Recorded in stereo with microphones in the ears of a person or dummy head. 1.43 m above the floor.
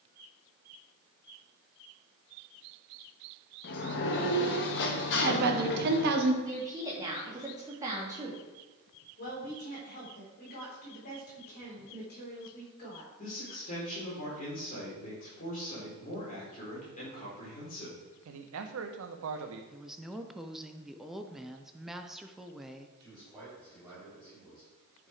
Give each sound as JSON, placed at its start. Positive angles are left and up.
{"t": 3.6, "sound": "a sliding door", "side_deg": 60, "distance_m": 1.2}
{"t": 5.1, "sound": "a woman speaking", "side_deg": -60, "distance_m": 1.5}
{"t": 6.4, "sound": "a woman speaking", "side_deg": -10, "distance_m": 3.0}
{"t": 9.2, "sound": "a woman speaking", "side_deg": 50, "distance_m": 4.0}
{"t": 13.2, "sound": "a man speaking", "side_deg": 45, "distance_m": 4.5}
{"t": 18.2, "sound": "a man speaking", "side_deg": -75, "distance_m": 1.0}
{"t": 19.7, "sound": "a woman speaking", "side_deg": -10, "distance_m": 0.5}
{"t": 23.0, "sound": "a man speaking", "side_deg": -5, "distance_m": 4.5}